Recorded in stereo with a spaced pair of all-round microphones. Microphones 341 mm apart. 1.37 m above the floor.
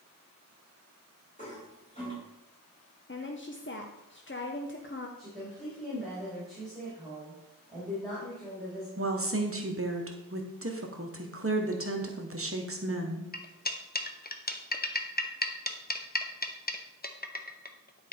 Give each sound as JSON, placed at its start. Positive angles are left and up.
{"t": 1.4, "sound": "a toilet flushing", "side_deg": 20, "distance_m": 4.5}
{"t": 3.1, "sound": "a woman speaking", "side_deg": 35, "distance_m": 0.6}
{"t": 5.2, "sound": "a woman speaking", "side_deg": 0, "distance_m": 3.0}
{"t": 9.0, "sound": "a woman speaking", "side_deg": -40, "distance_m": 0.9}
{"t": 13.3, "sound": "cutlery clinking", "side_deg": 25, "distance_m": 0.7}